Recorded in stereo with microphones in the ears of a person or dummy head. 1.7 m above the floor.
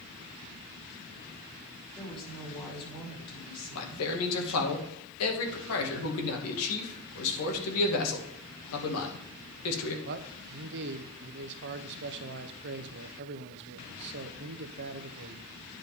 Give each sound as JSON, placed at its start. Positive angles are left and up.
{"t": 1.9, "sound": "a woman speaking", "side_deg": 30, "distance_m": 5.0}
{"t": 3.8, "sound": "a man speaking", "side_deg": 80, "distance_m": 2.5}
{"t": 10.1, "sound": "a man speaking", "side_deg": -60, "distance_m": 0.9}